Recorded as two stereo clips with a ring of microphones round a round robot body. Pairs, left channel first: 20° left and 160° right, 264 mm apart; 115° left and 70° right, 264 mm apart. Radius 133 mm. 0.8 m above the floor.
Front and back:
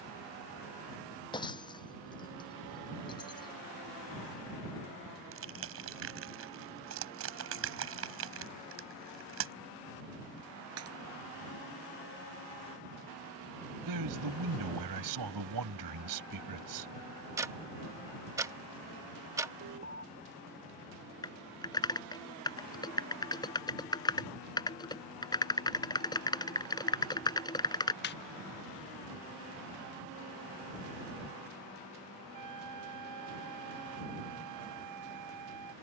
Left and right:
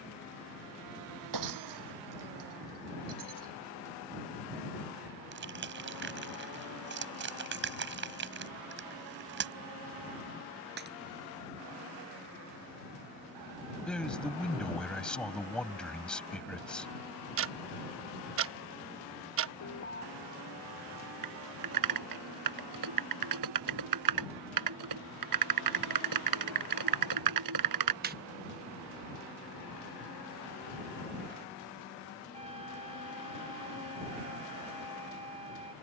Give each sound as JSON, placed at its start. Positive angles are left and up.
{"t": 1.3, "sound": "breaking glass", "azimuth_deg": -50}
{"t": 5.3, "sound": "crushing", "azimuth_deg": -115}
{"t": 10.8, "sound": "breaking glass", "azimuth_deg": -120}
{"t": 13.9, "sound": "a man speaking", "azimuth_deg": -160}
{"t": 17.4, "sound": "ticking", "azimuth_deg": -80}
{"t": 19.6, "sound": "an alarm", "azimuth_deg": 155}
{"t": 21.2, "sound": "typing on a keyboard", "azimuth_deg": -55}
{"t": 28.0, "sound": "laughter", "azimuth_deg": -20}
{"t": 32.3, "sound": "a flute", "azimuth_deg": -135}